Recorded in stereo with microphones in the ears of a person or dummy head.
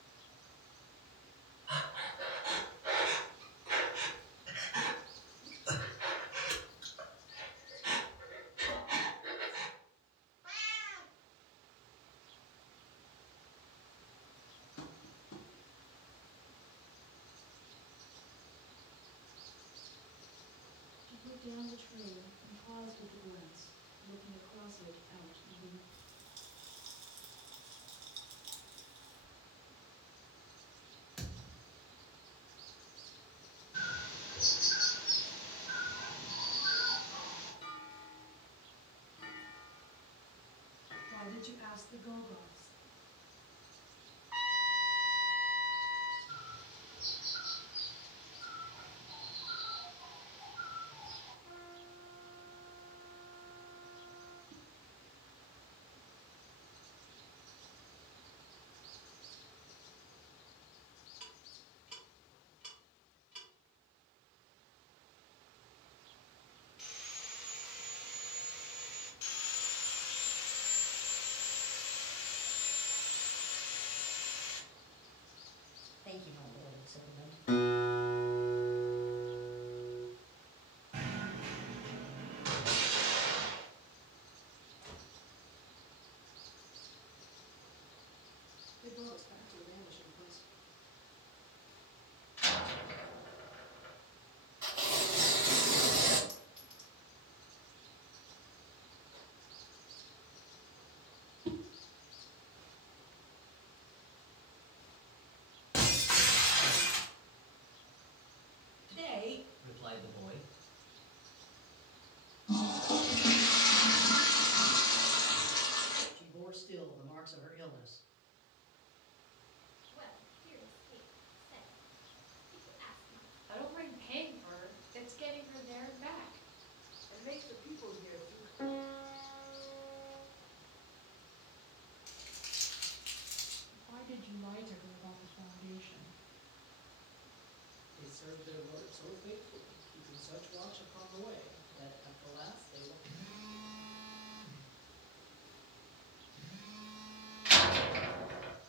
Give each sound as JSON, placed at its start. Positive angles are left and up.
{"t": 1.7, "sound": "breathing", "side_deg": -25, "distance_m": 1.6}
{"t": 8.7, "sound": "a cupboard door", "side_deg": 45, "distance_m": 1.3}
{"t": 10.4, "sound": "a cat meowing", "side_deg": 0, "distance_m": 1.2}
{"t": 14.8, "sound": "tapping", "side_deg": 70, "distance_m": 0.7}
{"t": 21.1, "sound": "a woman speaking", "side_deg": -70, "distance_m": 1.1}
{"t": 25.9, "sound": "a pop", "side_deg": -45, "distance_m": 1.2}
{"t": 31.2, "sound": "a thud", "side_deg": 0, "distance_m": 1.1}
{"t": 33.7, "sound": "a bird", "side_deg": 45, "distance_m": 1.4}
{"t": 37.6, "sound": "a clunk", "side_deg": 35, "distance_m": 0.9}
{"t": 41.1, "sound": "a woman speaking", "side_deg": 50, "distance_m": 1.3}
{"t": 44.3, "sound": "a trumpet", "side_deg": -5, "distance_m": 0.6}
{"t": 46.3, "sound": "a bird", "side_deg": -10, "distance_m": 1.6}
{"t": 51.4, "sound": "a trumpet", "side_deg": -5, "distance_m": 1.9}
{"t": 54.5, "sound": "a whoosh", "side_deg": -40, "distance_m": 0.7}
{"t": 61.2, "sound": "ticking", "side_deg": -10, "distance_m": 1.8}
{"t": 66.8, "sound": "sawing", "side_deg": 0, "distance_m": 1.0}
{"t": 69.2, "sound": "sawing", "side_deg": 75, "distance_m": 0.6}
{"t": 76.0, "sound": "a woman speaking", "side_deg": 15, "distance_m": 0.8}
{"t": 77.5, "sound": "a guitar", "side_deg": 50, "distance_m": 0.5}
{"t": 80.9, "sound": "knocking", "side_deg": -35, "distance_m": 0.5}
{"t": 82.5, "sound": "an explosion", "side_deg": -75, "distance_m": 0.9}
{"t": 84.8, "sound": "a gunshot", "side_deg": 0, "distance_m": 1.8}
{"t": 88.8, "sound": "a woman speaking", "side_deg": 40, "distance_m": 1.7}
{"t": 92.4, "sound": "a door slam", "side_deg": 10, "distance_m": 1.0}
{"t": 94.6, "sound": "tearing paper", "side_deg": -20, "distance_m": 2.0}
{"t": 96.3, "sound": "a clink", "side_deg": 0, "distance_m": 1.8}
{"t": 99.1, "sound": "a microwave", "side_deg": -25, "distance_m": 1.9}
{"t": 101.5, "sound": "a whoosh", "side_deg": -25, "distance_m": 0.5}
{"t": 105.7, "sound": "breaking glass", "side_deg": 10, "distance_m": 1.0}
{"t": 108.9, "sound": "a man speaking", "side_deg": -50, "distance_m": 1.1}
{"t": 112.5, "sound": "a toilet flushing", "side_deg": 25, "distance_m": 0.7}
{"t": 116.2, "sound": "a man speaking", "side_deg": 10, "distance_m": 1.8}
{"t": 119.9, "sound": "a woman speaking", "side_deg": 15, "distance_m": 1.9}
{"t": 123.5, "sound": "a woman speaking", "side_deg": -45, "distance_m": 0.9}
{"t": 127.1, "sound": "a woman speaking", "side_deg": 30, "distance_m": 0.8}
{"t": 128.6, "sound": "a piano", "side_deg": 15, "distance_m": 0.7}
{"t": 132.1, "sound": "crumpling", "side_deg": 55, "distance_m": 0.8}
{"t": 133.7, "sound": "a woman speaking", "side_deg": -45, "distance_m": 0.5}
{"t": 138.0, "sound": "a man speaking", "side_deg": -5, "distance_m": 1.6}
{"t": 143.0, "sound": "a phone buzzing", "side_deg": -55, "distance_m": 0.8}
{"t": 147.4, "sound": "a door slam", "side_deg": -10, "distance_m": 0.9}